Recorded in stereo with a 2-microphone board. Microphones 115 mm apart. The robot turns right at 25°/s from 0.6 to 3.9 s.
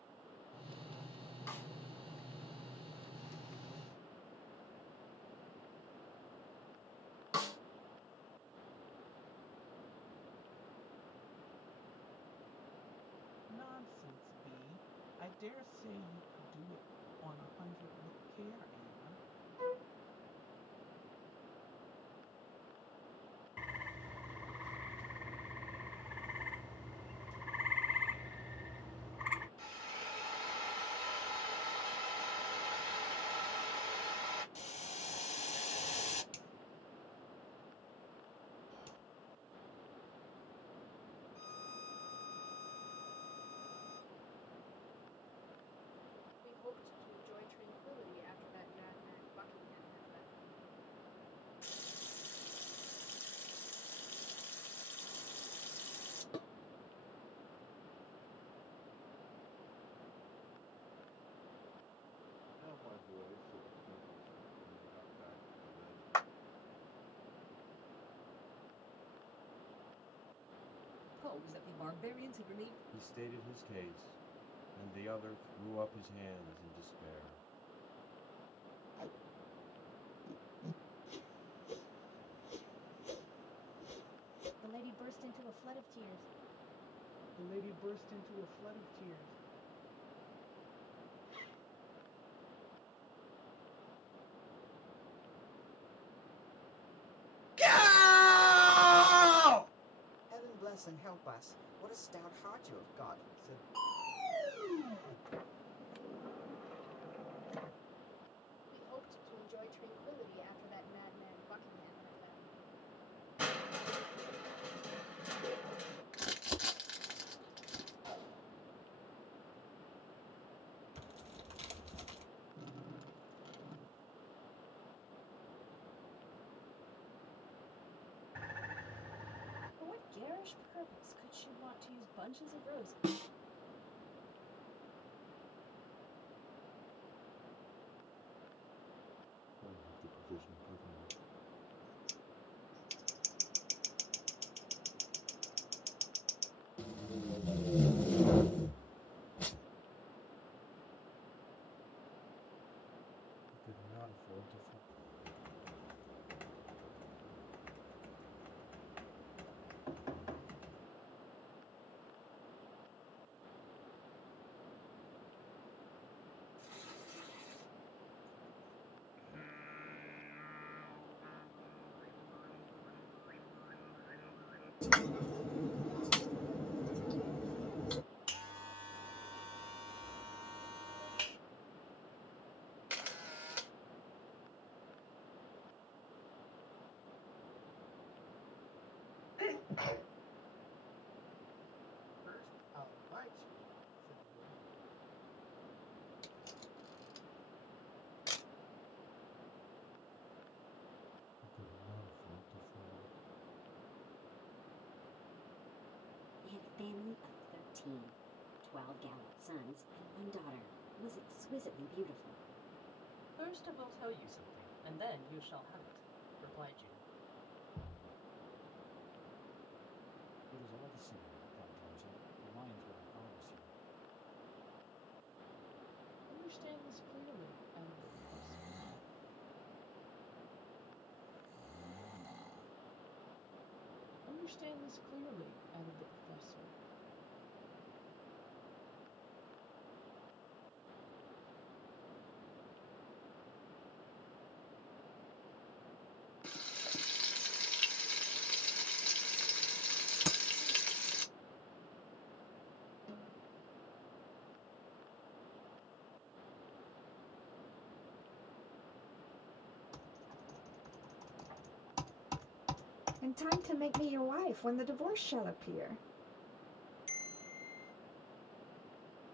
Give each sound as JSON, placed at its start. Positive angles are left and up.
{"t": 1.5, "sound": "a snare drum", "side_deg": 20, "distance_m": 0.5}
{"t": 7.3, "sound": "a snare drum", "side_deg": -30, "distance_m": 0.9}
{"t": 13.5, "sound": "a woman speaking", "side_deg": -20, "distance_m": 1.7}
{"t": 19.6, "sound": "a flute", "side_deg": -35, "distance_m": 1.0}
{"t": 23.6, "sound": "a bird", "side_deg": -10, "distance_m": 0.9}
{"t": 29.6, "sound": "a drill", "side_deg": -35, "distance_m": 1.9}
{"t": 34.5, "sound": "boiling", "side_deg": 80, "distance_m": 0.5}
{"t": 36.3, "sound": "a finger snap", "side_deg": -50, "distance_m": 2.0}
{"t": 38.7, "sound": "whispering", "side_deg": -30, "distance_m": 1.6}
{"t": 41.4, "sound": "a violin", "side_deg": -60, "distance_m": 1.5}
{"t": 46.4, "sound": "a woman speaking", "side_deg": 15, "distance_m": 1.0}
{"t": 51.6, "sound": "a running tap", "side_deg": 20, "distance_m": 0.6}
{"t": 56.3, "sound": "dishes clattering", "side_deg": 40, "distance_m": 1.0}
{"t": 62.5, "sound": "a man speaking", "side_deg": -25, "distance_m": 1.6}
{"t": 66.1, "sound": "a clap", "side_deg": 25, "distance_m": 0.9}
{"t": 71.1, "sound": "a man speaking", "side_deg": -20, "distance_m": 1.2}
{"t": 72.9, "sound": "a man speaking", "side_deg": 15, "distance_m": 1.0}
{"t": 79.0, "sound": "tape being pulled", "side_deg": -25, "distance_m": 0.8}
{"t": 81.1, "sound": "a whoosh", "side_deg": 75, "distance_m": 0.9}
{"t": 84.6, "sound": "a woman speaking", "side_deg": -35, "distance_m": 1.4}
{"t": 87.4, "sound": "a woman speaking", "side_deg": -5, "distance_m": 0.9}
{"t": 91.2, "sound": "a zipper", "side_deg": -55, "distance_m": 2.0}
{"t": 97.6, "sound": "a scream", "side_deg": -10, "distance_m": 1.1}
{"t": 100.3, "sound": "a man speaking", "side_deg": 25, "distance_m": 1.1}
{"t": 103.7, "sound": "crushing", "side_deg": -5, "distance_m": 1.4}
{"t": 105.2, "sound": "a sliding door", "side_deg": -5, "distance_m": 0.6}
{"t": 108.7, "sound": "a woman speaking", "side_deg": 30, "distance_m": 1.2}
{"t": 113.4, "sound": "crushing", "side_deg": -10, "distance_m": 1.6}
{"t": 116.1, "sound": "crumpling", "side_deg": -5, "distance_m": 1.3}
{"t": 118.0, "sound": "a gunshot", "side_deg": -35, "distance_m": 1.6}
{"t": 121.0, "sound": "tearing paper", "side_deg": -70, "distance_m": 1.0}
{"t": 122.6, "sound": "dripping", "side_deg": -40, "distance_m": 0.8}
{"t": 128.3, "sound": "a bird", "side_deg": -20, "distance_m": 1.2}
{"t": 129.8, "sound": "a woman speaking", "side_deg": -50, "distance_m": 1.3}
{"t": 133.0, "sound": "a snare drum", "side_deg": -85, "distance_m": 0.8}
{"t": 139.6, "sound": "a man speaking", "side_deg": -35, "distance_m": 1.7}
{"t": 141.1, "sound": "scissors", "side_deg": -75, "distance_m": 0.9}
{"t": 146.8, "sound": "tape being pulled", "side_deg": 10, "distance_m": 0.6}
{"t": 153.5, "sound": "a man speaking", "side_deg": 10, "distance_m": 1.2}
{"t": 154.9, "sound": "typing on a keyboard", "side_deg": -15, "distance_m": 0.6}
{"t": 159.9, "sound": "knocking", "side_deg": -30, "distance_m": 1.8}
{"t": 166.6, "sound": "tearing paper", "side_deg": -20, "distance_m": 1.4}
{"t": 169.2, "sound": "singing", "side_deg": 0, "distance_m": 0.7}
{"t": 174.8, "sound": "a pop", "side_deg": 10, "distance_m": 0.5}
{"t": 178.3, "sound": "a buzzer", "side_deg": -45, "distance_m": 1.9}
{"t": 182.9, "sound": "a camera shutter", "side_deg": -15, "distance_m": 0.9}
{"t": 189.4, "sound": "a sneeze", "side_deg": 40, "distance_m": 1.2}
{"t": 192.2, "sound": "a man speaking", "side_deg": -45, "distance_m": 2.0}
{"t": 196.2, "sound": "a camera shutter", "side_deg": 30, "distance_m": 1.0}
{"t": 201.4, "sound": "a man speaking", "side_deg": 45, "distance_m": 1.3}
{"t": 206.4, "sound": "a woman speaking", "side_deg": -50, "distance_m": 1.5}
{"t": 213.4, "sound": "a woman speaking", "side_deg": -45, "distance_m": 2.0}
{"t": 217.8, "sound": "a thud", "side_deg": -10, "distance_m": 1.6}
{"t": 220.5, "sound": "a man speaking", "side_deg": 5, "distance_m": 1.1}
{"t": 226.3, "sound": "a woman speaking", "side_deg": -45, "distance_m": 1.3}
{"t": 228.0, "sound": "snoring", "side_deg": -20, "distance_m": 1.1}
{"t": 234.3, "sound": "a woman speaking", "side_deg": -45, "distance_m": 1.3}
{"t": 246.4, "sound": "frying", "side_deg": 10, "distance_m": 0.9}
{"t": 250.2, "sound": "breaking glass", "side_deg": 0, "distance_m": 0.7}
{"t": 253.1, "sound": "a snare drum", "side_deg": -30, "distance_m": 1.0}
{"t": 259.9, "sound": "typing on a keyboard", "side_deg": -35, "distance_m": 2.0}
{"t": 263.2, "sound": "a woman speaking", "side_deg": -25, "distance_m": 1.1}
{"t": 267.1, "sound": "a bell", "side_deg": -60, "distance_m": 0.8}